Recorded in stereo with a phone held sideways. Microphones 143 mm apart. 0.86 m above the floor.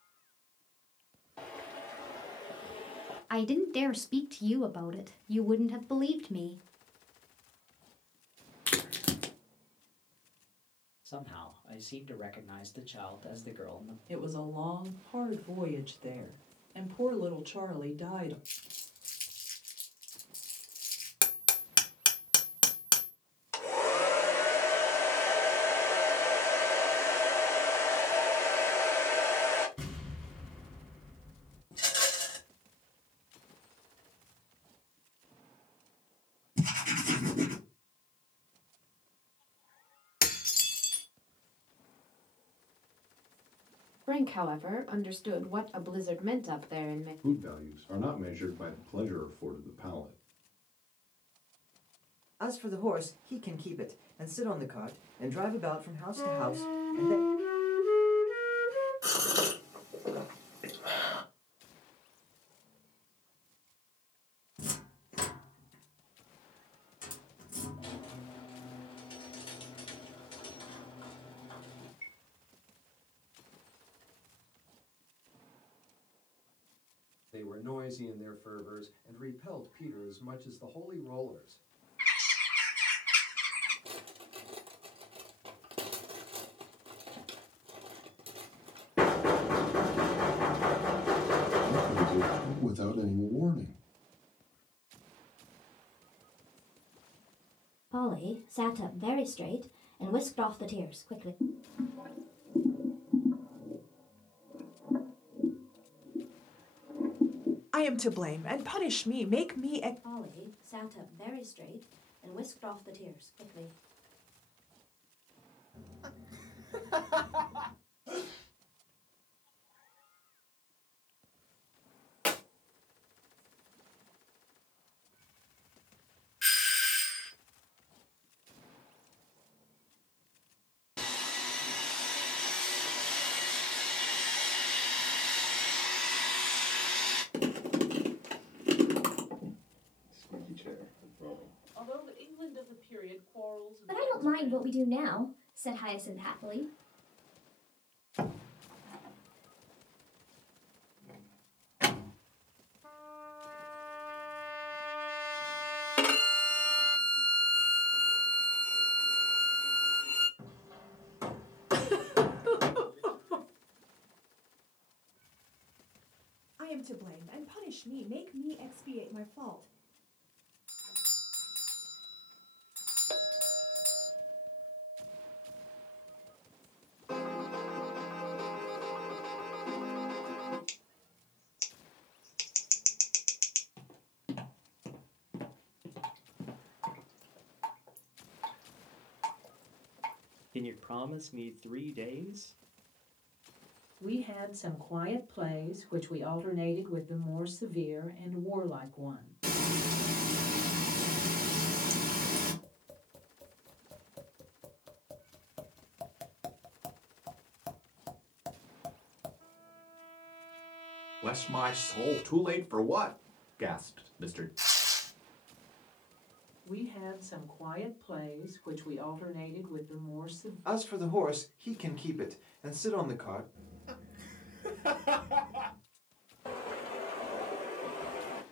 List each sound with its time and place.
1.4 s footsteps: 5° left (ahead or behind), 1.5 m; by 3.2 s 45° left (ahead or behind), 1.5 m
3.3 s a woman speaking: centre (ahead or behind), 0.7 m
8.7 s a crack: 10° left (ahead or behind), 0.7 m
11.1 s a man speaking: 35° left (ahead or behind), 1.0 m
14.1 s a woman speaking: 50° right (ahead or behind), 1.4 m
18.4 s crumpling: 70° left (ahead or behind), 1.0 m
21.2 s hammering: 30° left (ahead or behind), 0.7 m
23.5 s a hair dryer: 15° left (ahead or behind), 0.7 m
29.8 s an explosion: 5° left (ahead or behind), 2 m
31.7 s a rattle: 30° left (ahead or behind), 1.1 m
36.6 s writing: 60° right (ahead or behind), 1.6 m
40.2 s dishes clattering: 75° left (ahead or behind), 0.8 m
44.1 s a woman speaking: 35° right (ahead or behind), 1.1 m
47.2 s a man speaking: 20° right (ahead or behind), 1.3 m
52.4 s a man speaking: 15° right (ahead or behind), 0.7 m
56.2 s a flute: 10° left (ahead or behind), 2.0 m
59.0 s a gasp: 25° right (ahead or behind), 1.3 m
64.6 s a cupboard door: 65° left (ahead or behind), 0.9 m
67.8 s a squeak: 35° left (ahead or behind), 1.0 m
72.0 s a chime: 50° left (ahead or behind), 1.0 m
77.3 s a man speaking: 25° left (ahead or behind), 2.0 m
82.0 s a bird: 15° left (ahead or behind), 1.5 m
83.8 s a drawer: 40° right (ahead or behind), 0.5 m
89.0 s knocking: centre (ahead or behind), 1.7 m
91.7 s a man speaking: 55° right (ahead or behind), 1.7 m
97.9 s a woman speaking: 35° left (ahead or behind), 1.0 m
101.4 s boiling: 15° left (ahead or behind), 1.0 m
107.7 s a woman speaking: 5° left (ahead or behind), 0.5 m
110.0 s a woman speaking: 20° left (ahead or behind), 1.5 m
115.7 s laughter: 25° right (ahead or behind), 0.5 m
118.1 s a sneeze: 25° right (ahead or behind), 1.3 m
122.2 s a clap: 10° left (ahead or behind), 1.1 m
126.4 s a doorbell: centre (ahead or behind), 0.7 m
131.0 s sawing: 5° left (ahead or behind), 0.9 m
137.3 s chewing: 60° right (ahead or behind), 1.0 m
139.3 s a squeak: 65° right (ahead or behind), 1.4 m
141.8 s a woman speaking: 55° left (ahead or behind), 2 m
143.9 s a woman speaking: 65° right (ahead or behind), 1.4 m
148.2 s a door slam: 15° right (ahead or behind), 1.0 m
152.8 s a trumpet: 15° right (ahead or behind), 0.9 m
156.0 s a violin: 10° left (ahead or behind), 0.7 m
160.4 s hammering: 20° right (ahead or behind), 0.7 m
161.7 s a giggle: centre (ahead or behind), 1.7 m
166.6 s a woman speaking: 25° right (ahead or behind), 0.7 m
170.7 s a doorbell: 10° left (ahead or behind), 1.3 m
173.1 s a clink: 45° right (ahead or behind), 0.6 m
177.1 s a piano: centre (ahead or behind), 2 m
180.7 s scissors: 15° left (ahead or behind), 0.7 m
183.8 s footsteps: 15° left (ahead or behind), 1.5 m; by 187.0 s 20° left (ahead or behind), 1.1 m
186.0 s dripping: 20° right (ahead or behind), 1.1 m
190.5 s a man speaking: 50° right (ahead or behind), 0.6 m
194.0 s a woman speaking: 50° right (ahead or behind), 1.7 m
199.4 s frying: 75° right (ahead or behind), 1.0 m
202.6 s tapping: 5° right (ahead or behind), 0.7 m
209.4 s a trumpet: 60° left (ahead or behind), 2.5 m
211.2 s a man speaking: 10° right (ahead or behind), 1.4 m
214.6 s tearing paper: 20° right (ahead or behind), 0.5 m
216.7 s a woman speaking: 50° left (ahead or behind), 2 m
220.7 s a man speaking: 10° right (ahead or behind), 1.0 m
223.6 s laughter: 70° right (ahead or behind), 0.7 m
226.4 s footsteps: 35° left (ahead or behind), 1.9 m; by 228.4 s 60° left (ahead or behind), 2.0 m